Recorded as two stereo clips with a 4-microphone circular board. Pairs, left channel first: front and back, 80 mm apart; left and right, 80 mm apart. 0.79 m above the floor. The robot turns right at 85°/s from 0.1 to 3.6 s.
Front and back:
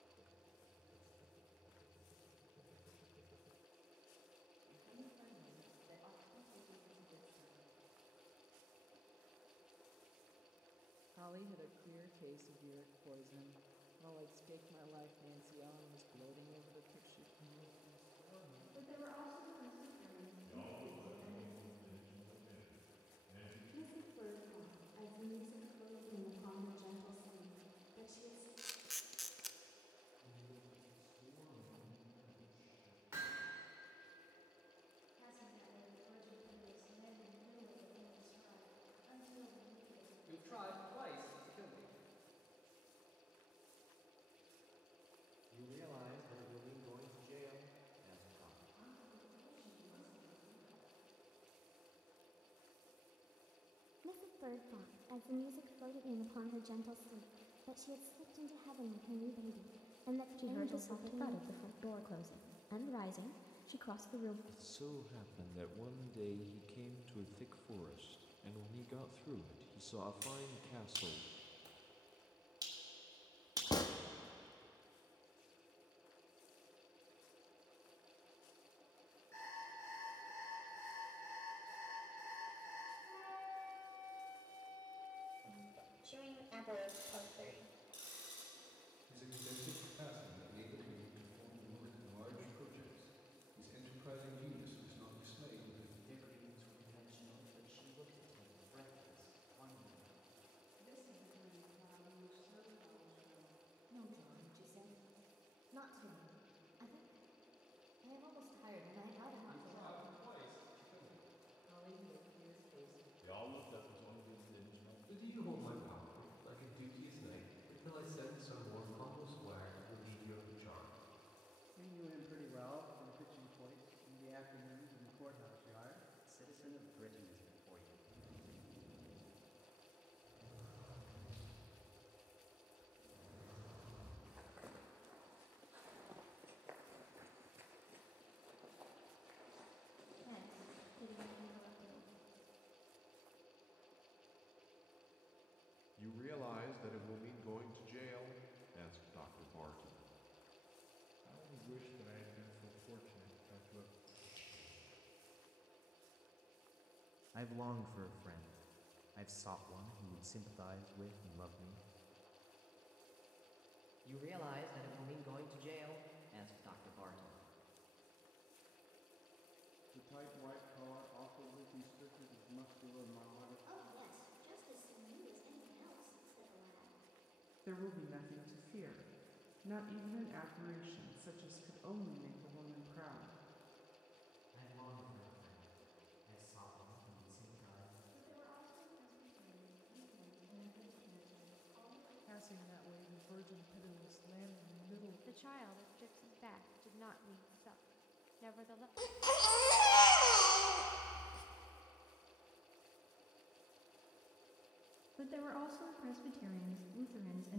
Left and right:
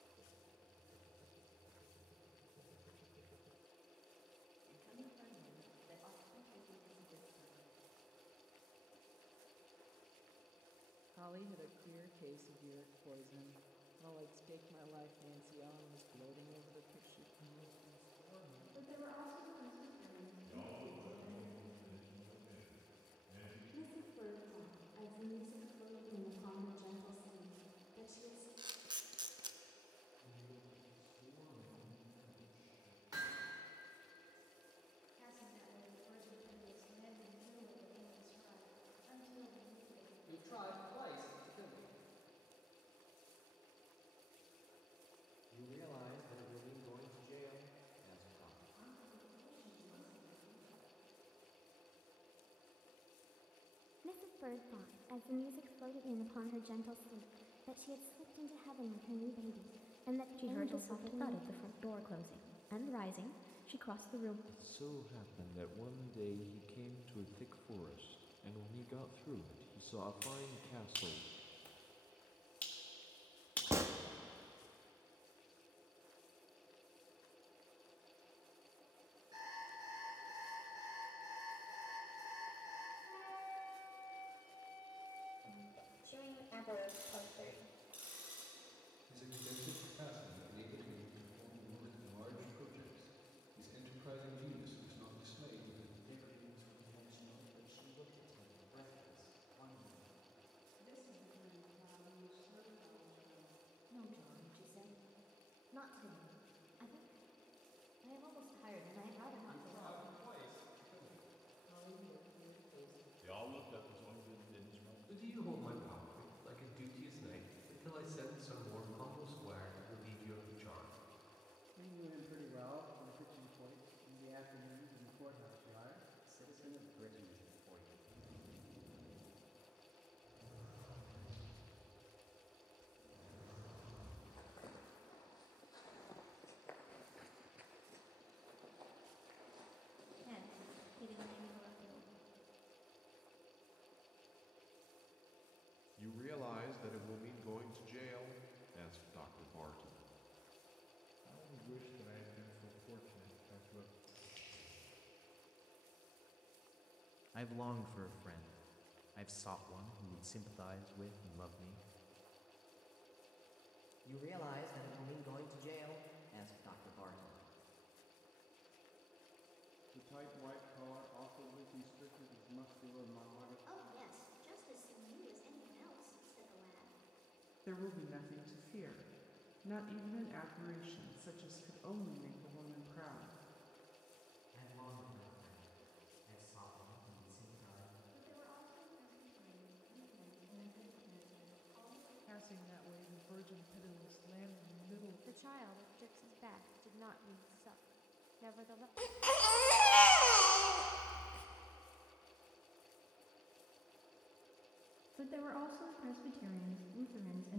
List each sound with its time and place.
4.7 s a woman speaking: 150° right, 1.9 m
11.1 s a woman speaking: 140° right, 0.5 m
17.4 s a man speaking: 30° left, 3.5 m
18.7 s a woman speaking: 100° right, 2.5 m
20.4 s a man speaking: 50° right, 3.5 m
23.7 s a woman speaking: 40° left, 1.8 m
28.6 s a camera shutter: 90° right, 0.5 m
30.2 s a man speaking: 10° right, 5.5 m
33.1 s hammering: 125° right, 2.5 m
35.2 s a woman speaking: 10° left, 5 m
40.3 s a man speaking: 70° left, 2.5 m
45.5 s a man speaking: 125° left, 1.7 m
48.7 s a woman speaking: 20° right, 4.5 m
54.0 s a woman speaking: 155° right, 0.6 m
60.4 s a woman speaking: 25° left, 0.6 m
64.5 s a man speaking: 85° left, 0.6 m
70.2 s a finger snap: 160° left, 1.5 m
73.7 s a gunshot: 35° right, 0.5 m
79.3 s an alarm clock: 55° right, 5.5 m
83.0 s a flute: 10° left, 5 m
85.4 s chewing: 105° left, 0.6 m
86.9 s ticking: 20° right, 4 m
89.1 s a man speaking: 120° right, 3 m
96.1 s a man speaking: 75° left, 2.5 m
100.8 s a woman speaking: 65° right, 4.5 m
103.9 s a woman speaking: 155° right, 1.6 m
109.5 s a man speaking: 15° left, 4 m
111.6 s a woman speaking: 90° left, 3 m
113.2 s a man speaking: straight ahead, 1.3 m
115.1 s a man speaking: 5° left, 2 m
121.8 s a man speaking: 95° right, 0.9 m
126.3 s a man speaking: 90° right, 1.3 m
128.1 s a zipper: 120° right, 4.5 m
134.2 s footsteps: 105° left, 3 m; by 141.2 s 95° right, 3.5 m
140.2 s a woman speaking: 20° right, 1.4 m
146.0 s a man speaking: 30° left, 0.9 m
151.2 s a man speaking: 95° left, 1.0 m
154.1 s crumpling: 10° left, 3 m
157.3 s a man speaking: 170° left, 0.5 m
164.1 s a man speaking: 115° left, 1.2 m
169.9 s a man speaking: 20° left, 0.8 m
173.7 s a woman speaking: 170° right, 1.9 m
177.7 s a woman speaking: 155° left, 0.8 m
184.5 s a man speaking: 25° left, 5.5 m
188.1 s a woman speaking: 145° right, 3 m
192.3 s a woman speaking: 30° left, 0.7 m
195.3 s a woman speaking: 65° right, 0.5 m
199.0 s a baby crying: 20° left, 0.7 m
205.2 s a woman speaking: 105° right, 0.7 m